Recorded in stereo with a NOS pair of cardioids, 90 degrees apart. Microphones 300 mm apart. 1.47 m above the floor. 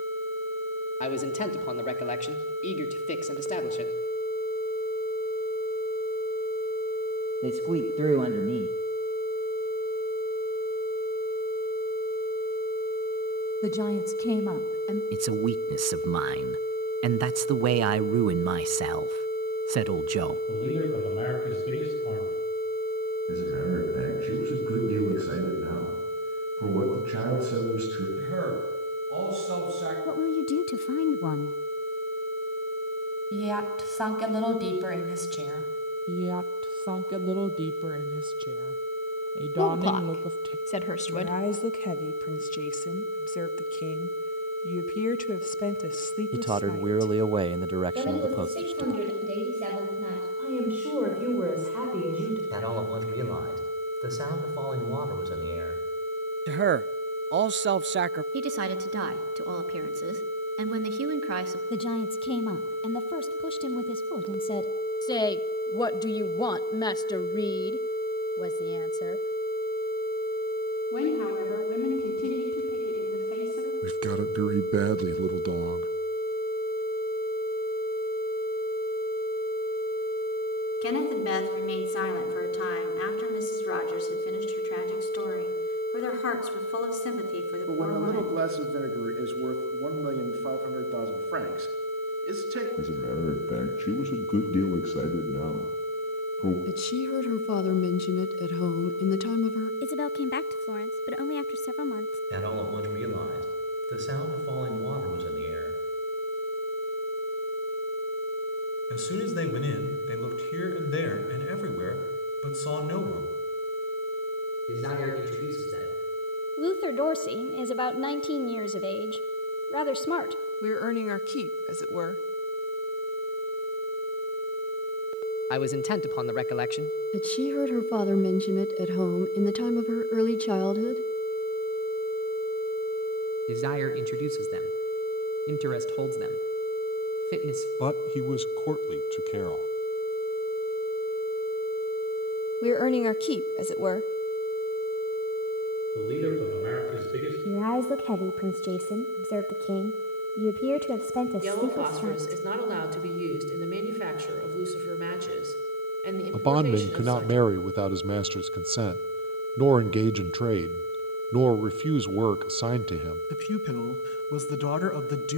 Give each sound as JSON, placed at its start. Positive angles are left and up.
{"t": 1.0, "sound": "a man speaking", "azimuth_deg": 25, "distance_m": 3.5}
{"t": 7.4, "sound": "a man speaking", "azimuth_deg": -20, "distance_m": 1.5}
{"t": 13.6, "sound": "a woman speaking", "azimuth_deg": 10, "distance_m": 2.5}
{"t": 15.1, "sound": "a man speaking", "azimuth_deg": -60, "distance_m": 0.7}
{"t": 20.5, "sound": "a man speaking", "azimuth_deg": 20, "distance_m": 8.5}
{"t": 23.3, "sound": "a man speaking", "azimuth_deg": -60, "distance_m": 9.5}
{"t": 28.2, "sound": "a man speaking", "azimuth_deg": -50, "distance_m": 10.0}
{"t": 30.1, "sound": "a woman speaking", "azimuth_deg": 65, "distance_m": 0.8}
{"t": 33.3, "sound": "a woman speaking", "azimuth_deg": 0, "distance_m": 8.0}
{"t": 36.1, "sound": "a woman speaking", "azimuth_deg": -15, "distance_m": 1.0}
{"t": 39.6, "sound": "a woman speaking", "azimuth_deg": 25, "distance_m": 1.8}
{"t": 41.1, "sound": "a woman speaking", "azimuth_deg": 25, "distance_m": 1.8}
{"t": 46.3, "sound": "a man speaking", "azimuth_deg": -20, "distance_m": 0.5}
{"t": 48.0, "sound": "a woman speaking", "azimuth_deg": -25, "distance_m": 6.5}
{"t": 50.4, "sound": "a woman speaking", "azimuth_deg": -5, "distance_m": 6.0}
{"t": 52.5, "sound": "a man speaking", "azimuth_deg": -15, "distance_m": 7.5}
{"t": 56.5, "sound": "a man speaking", "azimuth_deg": -40, "distance_m": 0.5}
{"t": 58.3, "sound": "a woman speaking", "azimuth_deg": -55, "distance_m": 2.5}
{"t": 61.7, "sound": "a woman speaking", "azimuth_deg": 15, "distance_m": 1.8}
{"t": 65.0, "sound": "a woman speaking", "azimuth_deg": 15, "distance_m": 1.3}
{"t": 70.9, "sound": "a woman speaking", "azimuth_deg": 60, "distance_m": 4.5}
{"t": 73.8, "sound": "a man speaking", "azimuth_deg": -50, "distance_m": 1.2}
{"t": 80.8, "sound": "a woman speaking", "azimuth_deg": 50, "distance_m": 5.0}
{"t": 87.7, "sound": "a man speaking", "azimuth_deg": -45, "distance_m": 4.0}
{"t": 92.8, "sound": "a man speaking", "azimuth_deg": 20, "distance_m": 2.0}
{"t": 96.7, "sound": "a woman speaking", "azimuth_deg": 60, "distance_m": 1.8}
{"t": 99.8, "sound": "a woman speaking", "azimuth_deg": 35, "distance_m": 0.7}
{"t": 102.3, "sound": "a man speaking", "azimuth_deg": -40, "distance_m": 7.5}
{"t": 108.9, "sound": "a man speaking", "azimuth_deg": 45, "distance_m": 5.5}
{"t": 114.7, "sound": "a man speaking", "azimuth_deg": 50, "distance_m": 5.0}
{"t": 116.6, "sound": "a woman speaking", "azimuth_deg": 15, "distance_m": 1.3}
{"t": 120.6, "sound": "a woman speaking", "azimuth_deg": 65, "distance_m": 0.8}
{"t": 125.5, "sound": "a man speaking", "azimuth_deg": 60, "distance_m": 0.6}
{"t": 127.1, "sound": "a woman speaking", "azimuth_deg": 5, "distance_m": 1.1}
{"t": 133.5, "sound": "a man speaking", "azimuth_deg": -70, "distance_m": 1.1}
{"t": 137.8, "sound": "a man speaking", "azimuth_deg": 20, "distance_m": 0.9}
{"t": 142.6, "sound": "a woman speaking", "azimuth_deg": 20, "distance_m": 0.6}
{"t": 145.9, "sound": "a man speaking", "azimuth_deg": -40, "distance_m": 6.5}
{"t": 147.4, "sound": "a woman speaking", "azimuth_deg": 5, "distance_m": 1.3}
{"t": 151.4, "sound": "a woman speaking", "azimuth_deg": -30, "distance_m": 5.0}
{"t": 156.3, "sound": "a man speaking", "azimuth_deg": -20, "distance_m": 0.7}
{"t": 163.3, "sound": "a man speaking", "azimuth_deg": 50, "distance_m": 1.5}